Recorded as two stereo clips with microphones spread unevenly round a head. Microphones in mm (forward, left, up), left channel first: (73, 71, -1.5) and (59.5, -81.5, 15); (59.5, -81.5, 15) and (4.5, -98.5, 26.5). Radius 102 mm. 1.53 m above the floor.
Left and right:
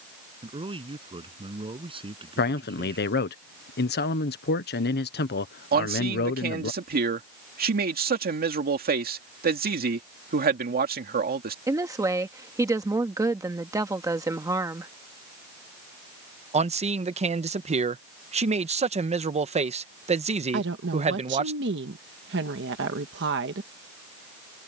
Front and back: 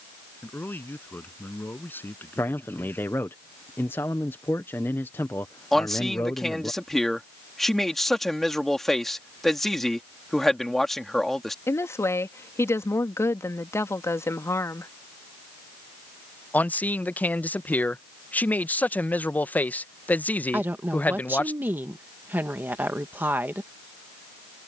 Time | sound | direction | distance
0.4 | a man speaking | 40° right | ?
2.4 | a man speaking | 80° left | ?
5.7 | a man speaking | 70° right | ?
11.7 | a woman speaking | 25° right | ?
16.5 | a man speaking | 50° right | ?
20.5 | a woman speaking | 105° right | ?